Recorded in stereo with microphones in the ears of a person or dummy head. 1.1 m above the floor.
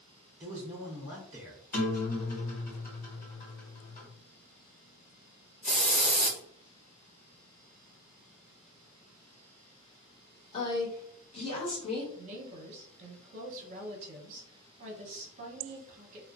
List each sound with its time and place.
0.4 s a man speaking: 15° right (ahead or behind), 0.5 m
1.7 s a guitar: 45° left (ahead or behind), 1.5 m
5.6 s a hiss: 35° left (ahead or behind), 1.0 m
10.5 s a woman speaking: 30° left (ahead or behind), 1.0 m
12.2 s a woman speaking: 45° right (ahead or behind), 0.7 m